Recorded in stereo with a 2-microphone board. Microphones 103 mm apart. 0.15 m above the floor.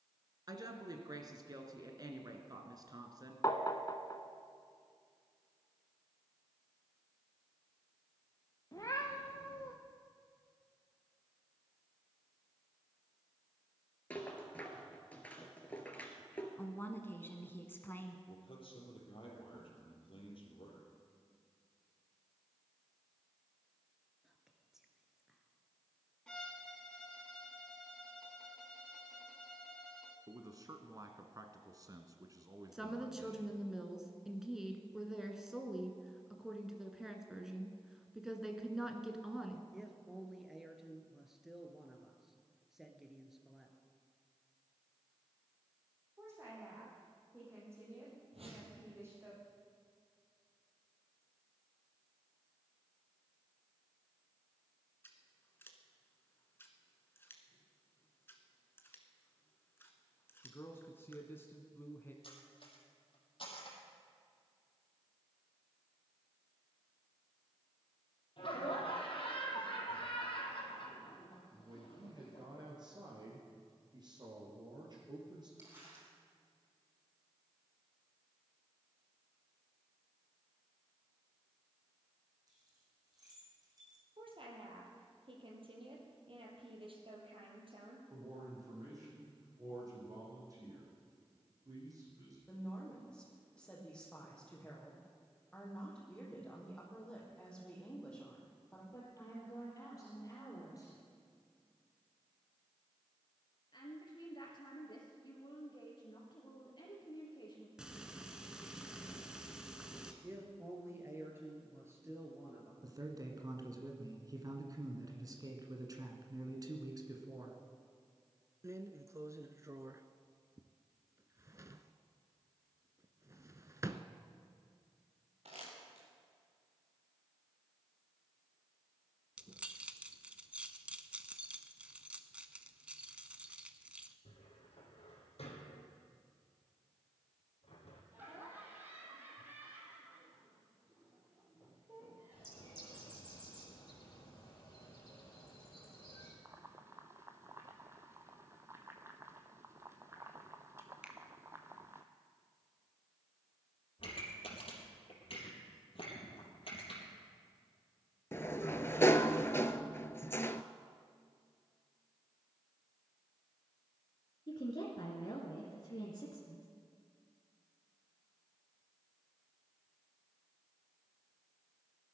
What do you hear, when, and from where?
0.5 s a woman speaking: 40° right (ahead or behind), 1.9 m
3.4 s tapping: 35° left (ahead or behind), 1.1 m
8.7 s a cat meowing: 30° left (ahead or behind), 2 m
14.1 s a rattle: 15° left (ahead or behind), 2.5 m
16.6 s a woman speaking: 20° left (ahead or behind), 1.5 m
18.3 s a man speaking: 60° left (ahead or behind), 4 m
24.2 s whispering: 5° right (ahead or behind), 2.5 m
26.3 s a violin: 10° left (ahead or behind), 1.7 m
30.3 s a man speaking: 35° right (ahead or behind), 1.3 m
32.7 s a woman speaking: 5° right (ahead or behind), 1.7 m
39.7 s a man speaking: 5° right (ahead or behind), 1.9 m
46.2 s a woman speaking: 25° right (ahead or behind), 6.5 m
48.3 s a whoosh: 75° right (ahead or behind), 4 m
55.0 s scissors: 20° left (ahead or behind), 1.6 m
60.4 s a man speaking: 25° left (ahead or behind), 1.4 m
62.2 s cutlery clinking: 60° left (ahead or behind), 3 m
68.4 s laughter: 55° left (ahead or behind), 4.5 m
71.5 s a man speaking: 45° right (ahead or behind), 3.5 m
75.6 s crumpling: 25° right (ahead or behind), 5 m
82.5 s keys jangling: 35° right (ahead or behind), 4.5 m
84.2 s a woman speaking: 60° right (ahead or behind), 4 m
88.1 s a man speaking: 35° right (ahead or behind), 7.5 m
92.5 s a woman speaking: 10° left (ahead or behind), 5 m
98.9 s a woman speaking: 30° left (ahead or behind), 4.5 m
103.7 s a woman speaking: 50° left (ahead or behind), 3.5 m
107.8 s frying: 10° right (ahead or behind), 1.5 m
110.2 s a man speaking: 25° right (ahead or behind), 3 m
112.8 s a man speaking: 40° right (ahead or behind), 1.9 m
118.6 s a drawer: 30° right (ahead or behind), 0.8 m
125.5 s crumpling: 90° right, 5.5 m
129.4 s keys jangling: 10° right (ahead or behind), 0.7 m
134.2 s a cupboard door: 80° left, 2.5 m
138.1 s laughter: 20° right (ahead or behind), 5 m
142.3 s a bird: 40° left (ahead or behind), 5 m
146.4 s boiling: 25° right (ahead or behind), 1.1 m
151.0 s a finger snap: 10° right (ahead or behind), 1.3 m
154.0 s a pop: 60° left (ahead or behind), 4 m
158.3 s a sliding door: 25° left (ahead or behind), 0.6 m
164.5 s a woman speaking: 45° left (ahead or behind), 1.9 m